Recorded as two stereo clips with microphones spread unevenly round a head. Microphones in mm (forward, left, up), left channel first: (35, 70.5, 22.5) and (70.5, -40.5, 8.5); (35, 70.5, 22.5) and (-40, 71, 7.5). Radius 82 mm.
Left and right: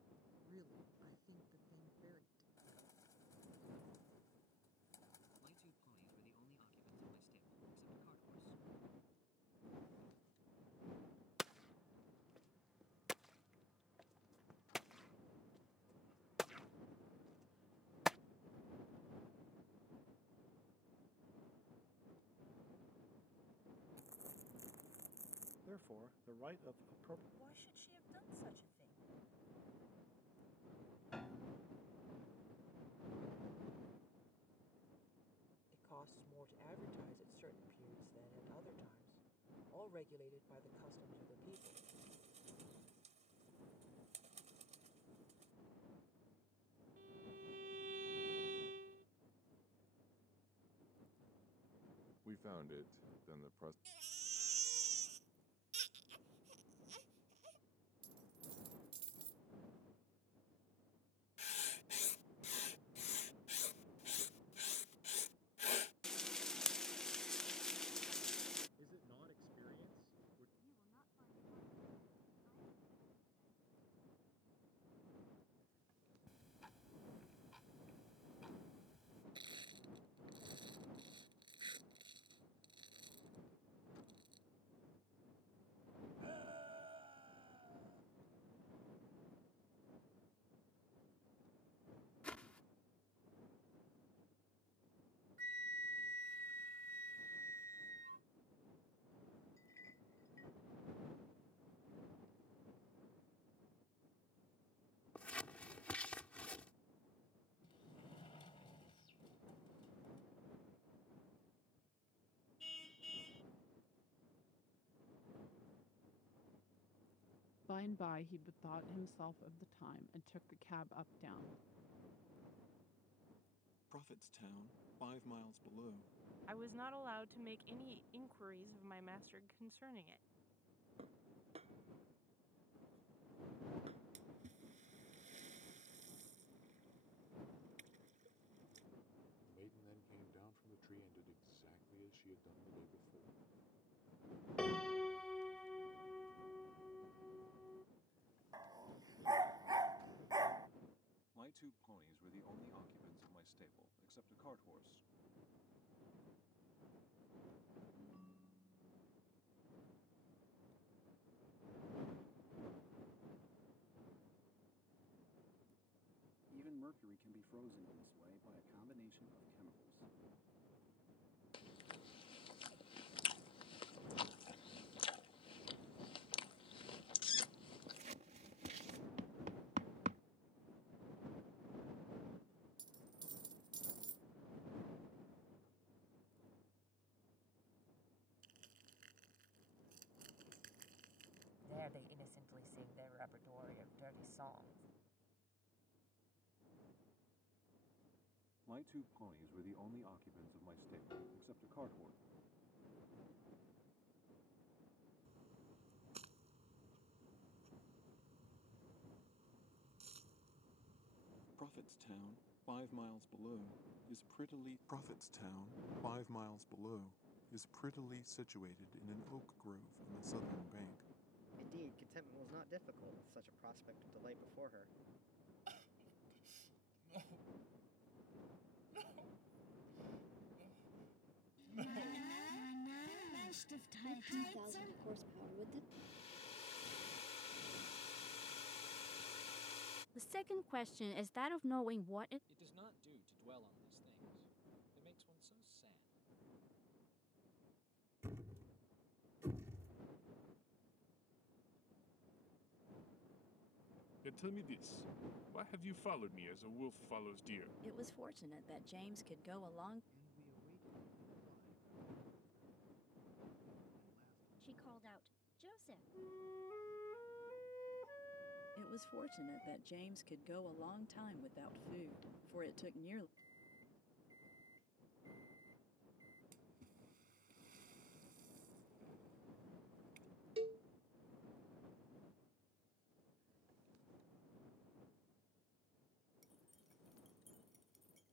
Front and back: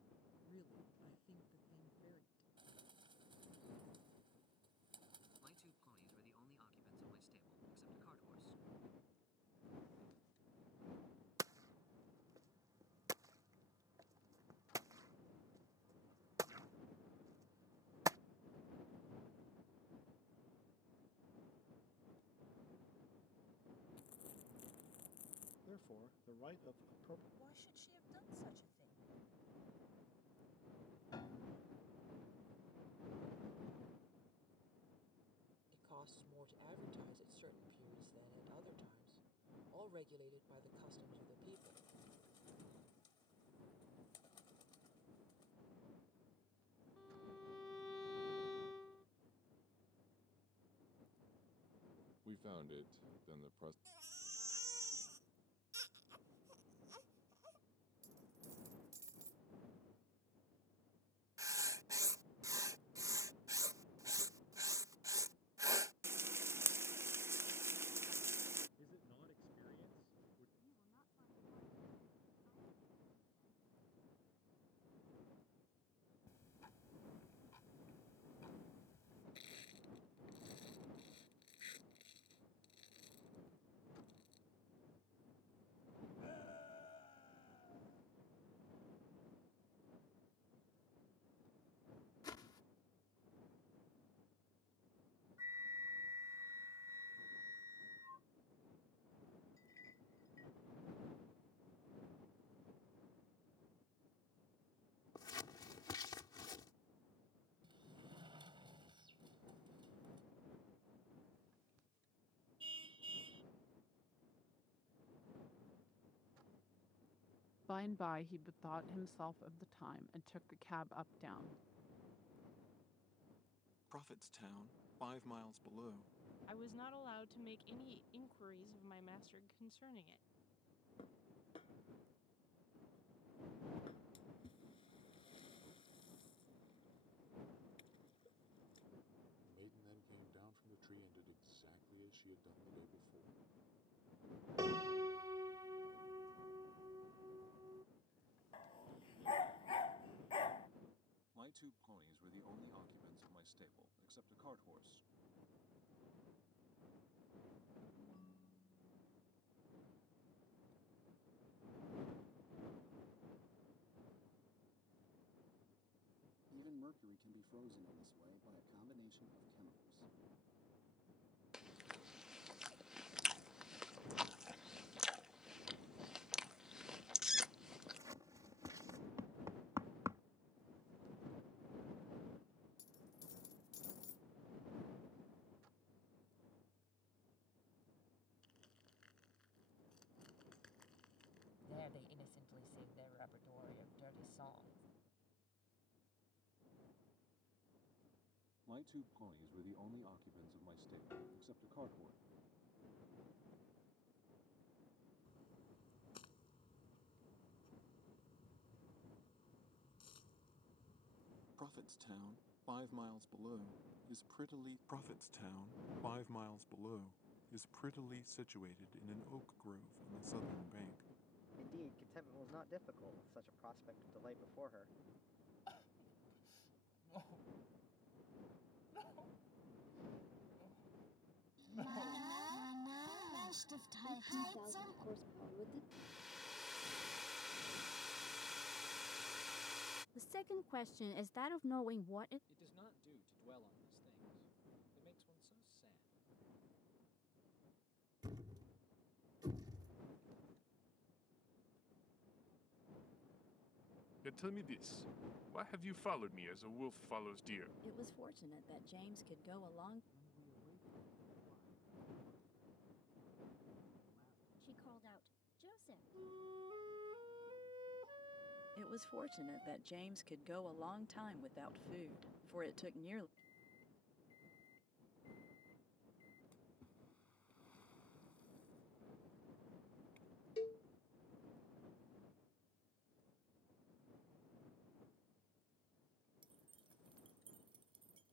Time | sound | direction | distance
0.4 | a woman speaking | 15° right | ?
2.6 | a bird | straight behind | ?
5.4 | a man speaking | 90° left | ?
11.4 | hammering | 155° right | ?
24.0 | crumpling | 5° right | ?
25.7 | a man speaking | straight ahead | ?
27.3 | a woman speaking | 40° left | ?
31.1 | a piano | 25° left | ?
35.7 | a woman speaking | 175° right | ?
41.5 | a bird | 50° right | ?
47.0 | a violin | 85° right | ?
52.2 | a man speaking | 145° right | ?
53.9 | a baby crying | 115° right | ?
58.0 | a dropped coin | 120° right | ?
61.4 | writing | 150° left | ?
66.0 | frying | 160° right | ?
68.8 | a man speaking | 20° right | ?
70.6 | a woman speaking | 35° left | ?
76.3 | ticking | 20° left | ?
79.3 | crushing | 25° right | ?
86.2 | a shout | 30° right | ?
92.2 | a whoosh | 30° left | ?
95.4 | a flute | 110° right | ?
99.6 | a clink | 45° left | ?
105.2 | scissors | 30° left | ?
107.6 | a sliding door | 170° left | ?
112.6 | a car horn | 165° right | ?
117.7 | a woman speaking | 90° left | ?
123.9 | a man speaking | 95° left | ?
126.5 | a woman speaking | straight ahead | ?
131.0 | dishes clattering | 40° right | ?
134.2 | a splash | 55° right | ?
139.5 | a man speaking | 175° left | ?
144.6 | a piano | straight behind | ?
148.5 | a dog barking | 15° right | ?
151.3 | a man speaking | straight behind | ?
157.9 | a ringtone | 10° left | ?
166.5 | a man speaking | 150° right | ?
171.5 | chewing | 90° left | ?
177.9 | scissors | 115° right | ?
179.2 | knocking | 115° right | ?
182.8 | a dropped coin | 25° right | ?
188.4 | crushing | 85° right | ?
191.7 | a woman speaking | 5° right | ?
198.7 | a man speaking | 150° right | ?
201.1 | a piano | 55° left | ?
205.2 | a splash | 40° right | ?
211.6 | a man speaking | 165° left | ?
214.9 | a man speaking | 55° left | ?
221.6 | a man speaking | 90° right | ?
225.7 | crying | 65° right | ?
231.6 | a cupboard door | 150° left | ?
234.0 | a woman speaking | 55° right | ?
235.9 | a hair dryer | 85° left | ?
240.2 | a woman speaking | 10° left | ?
242.5 | a man speaking | 40° right | ?
248.2 | a thud | 145° right | ?
254.2 | a man speaking | 85° left | ?
257.8 | a woman speaking | 20° left | ?
260.1 | a man speaking | 65° right | ?
264.6 | a woman speaking | 25° left | ?
266.1 | a flute | 175° right | ?
268.8 | a woman speaking | 100° left | ?
273.4 | a microwave | 10° right | ?
276.5 | a splash | 80° right | ?
280.6 | a cowbell | 35° right | ?
286.4 | keys jangling | 160° right | ?